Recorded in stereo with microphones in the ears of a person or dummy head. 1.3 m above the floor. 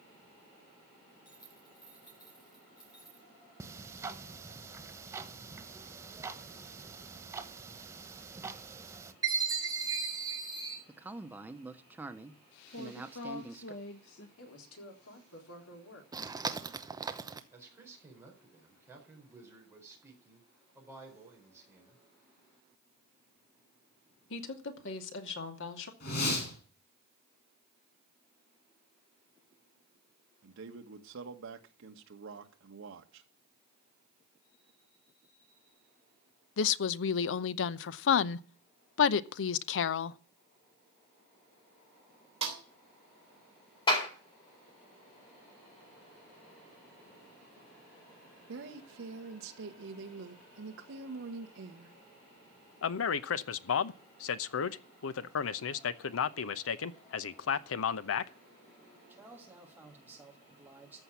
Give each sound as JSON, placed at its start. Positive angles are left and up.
{"t": 1.2, "sound": "keys jangling", "side_deg": 25, "distance_m": 2.5}
{"t": 3.6, "sound": "ticking", "side_deg": -15, "distance_m": 1.3}
{"t": 9.2, "sound": "a chime", "side_deg": -15, "distance_m": 6.5}
{"t": 10.9, "sound": "a man speaking", "side_deg": -10, "distance_m": 0.8}
{"t": 12.7, "sound": "a woman speaking", "side_deg": 60, "distance_m": 1.9}
{"t": 14.4, "sound": "a woman speaking", "side_deg": 85, "distance_m": 3.5}
{"t": 16.1, "sound": "chewing", "side_deg": -15, "distance_m": 0.8}
{"t": 17.5, "sound": "a man speaking", "side_deg": -10, "distance_m": 4.5}
{"t": 24.3, "sound": "a woman speaking", "side_deg": 70, "distance_m": 2.5}
{"t": 26.0, "sound": "a whoosh", "side_deg": 60, "distance_m": 3.5}
{"t": 30.4, "sound": "a man speaking", "side_deg": -70, "distance_m": 1.6}
{"t": 36.6, "sound": "a woman speaking", "side_deg": 70, "distance_m": 0.6}
{"t": 42.4, "sound": "a snare drum", "side_deg": -30, "distance_m": 3.0}
{"t": 43.9, "sound": "a clap", "side_deg": 30, "distance_m": 4.0}
{"t": 48.5, "sound": "a woman speaking", "side_deg": -60, "distance_m": 1.3}
{"t": 52.8, "sound": "a man speaking", "side_deg": 80, "distance_m": 0.8}
{"t": 59.1, "sound": "a man speaking", "side_deg": -10, "distance_m": 3.0}